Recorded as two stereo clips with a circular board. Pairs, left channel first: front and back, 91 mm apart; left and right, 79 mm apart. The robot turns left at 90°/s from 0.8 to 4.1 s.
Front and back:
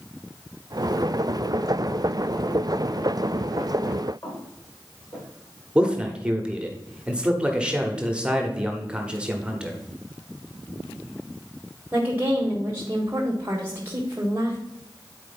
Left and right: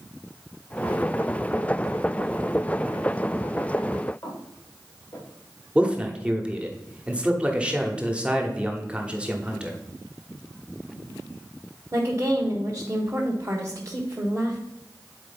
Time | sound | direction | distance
4.2 | footsteps | 35° left | 4.5 m
5.8 | a man speaking | 130° right | 1.1 m
11.9 | a woman speaking | 120° right | 1.4 m